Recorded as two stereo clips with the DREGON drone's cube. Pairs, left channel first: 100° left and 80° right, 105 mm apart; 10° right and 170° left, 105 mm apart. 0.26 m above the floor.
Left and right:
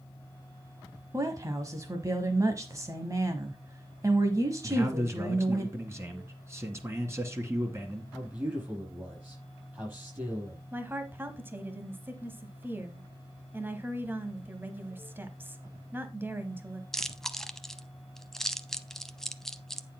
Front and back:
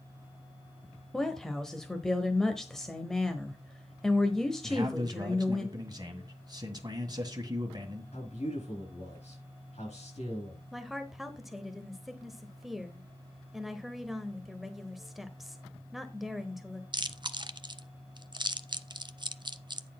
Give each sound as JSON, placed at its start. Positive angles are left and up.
{"t": 1.1, "sound": "a woman speaking", "azimuth_deg": -95, "distance_m": 1.0}
{"t": 4.6, "sound": "a man speaking", "azimuth_deg": -140, "distance_m": 1.9}
{"t": 8.1, "sound": "a man speaking", "azimuth_deg": -5, "distance_m": 6.0}
{"t": 10.7, "sound": "a woman speaking", "azimuth_deg": -105, "distance_m": 1.0}
{"t": 16.9, "sound": "chewing", "azimuth_deg": -175, "distance_m": 0.6}